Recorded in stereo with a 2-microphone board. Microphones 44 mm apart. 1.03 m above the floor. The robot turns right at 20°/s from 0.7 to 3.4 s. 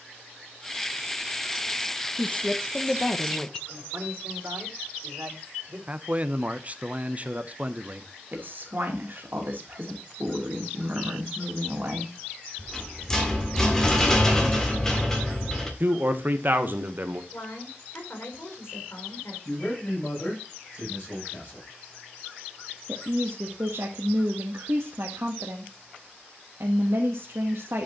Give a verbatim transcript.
He slipped from the bed and went. And the funniest thing about it is that this Halfway in the march, the lamb showed up splendidly. It's swinish, all this peasant foolery, he murmured, moving away. Two or three thousand of them were. Why, I thought I told you so, Colin. That You heard me, Mother, said Miss Oldcastle. The ease with which I could move increased my confidence, and the many strange sights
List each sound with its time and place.
2.2 s a woman speaking: 30° left (ahead or behind), 0.9 m; by 3.6 s 10° left (ahead or behind), 0.9 m
3.7 s a man speaking: 85° right, 3 m
5.9 s a man speaking: 35° right (ahead or behind), 0.5 m
8.3 s a woman speaking: 50° right (ahead or behind), 1.9 m
12.6 s a rattle: 15° left (ahead or behind), 1.5 m
15.8 s a man speaking: 50° right (ahead or behind), 0.9 m
17.3 s a woman speaking: 75° left (ahead or behind), 3.5 m
19.4 s a man speaking: 45° left (ahead or behind), 6.5 m
22.9 s a woman speaking: 80° right, 1.1 m